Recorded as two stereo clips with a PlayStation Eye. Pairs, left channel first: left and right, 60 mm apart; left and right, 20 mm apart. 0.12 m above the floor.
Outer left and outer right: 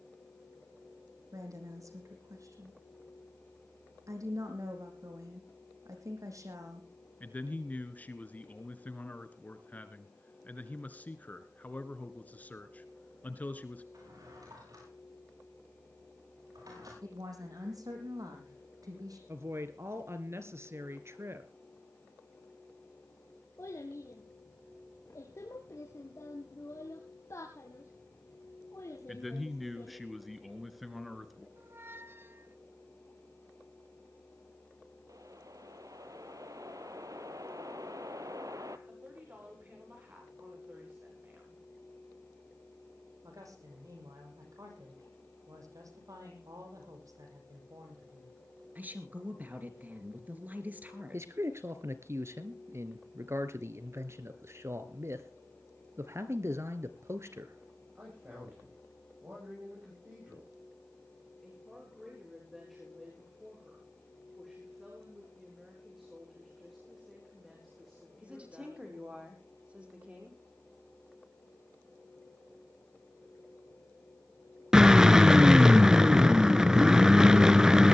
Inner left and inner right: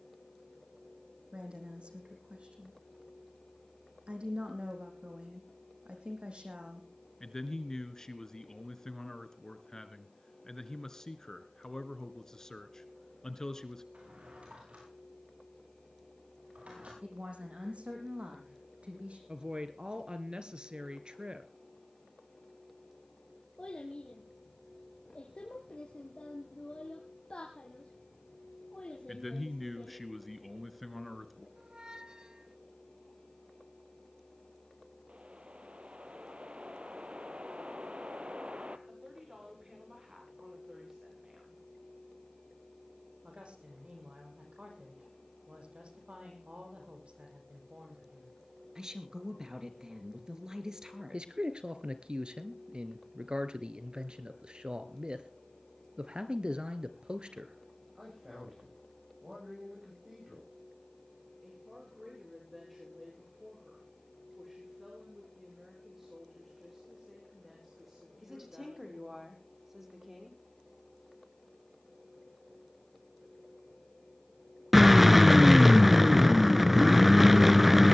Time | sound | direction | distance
1.3 | a woman speaking | 60° right (ahead or behind) | 4.5 m
7.2 | a man speaking | 25° left (ahead or behind) | 1.5 m
13.9 | a drawer | 75° right (ahead or behind) | 8.5 m
17.0 | a woman speaking | 75° right (ahead or behind) | 4.5 m
19.3 | a woman speaking | 45° right (ahead or behind) | 1.7 m
23.6 | a child speaking | 50° left (ahead or behind) | 3 m
29.1 | a man speaking | centre (ahead or behind) | 1.7 m
31.6 | a squeak | 40° right (ahead or behind) | 0.7 m
35.1 | a whoosh | 70° right (ahead or behind) | 1.2 m
38.9 | a woman speaking | 30° right (ahead or behind) | 9 m
43.2 | a man speaking | 65° right (ahead or behind) | 6 m
48.8 | a woman speaking | 30° right (ahead or behind) | 2.5 m
51.1 | a man speaking | 45° right (ahead or behind) | 1.7 m
58.0 | a man speaking | 30° right (ahead or behind) | 9 m
61.4 | a woman speaking | 10° right (ahead or behind) | 8.5 m
68.2 | a woman speaking | 20° right (ahead or behind) | 5.5 m
74.7 | a drill | 10° right (ahead or behind) | 0.7 m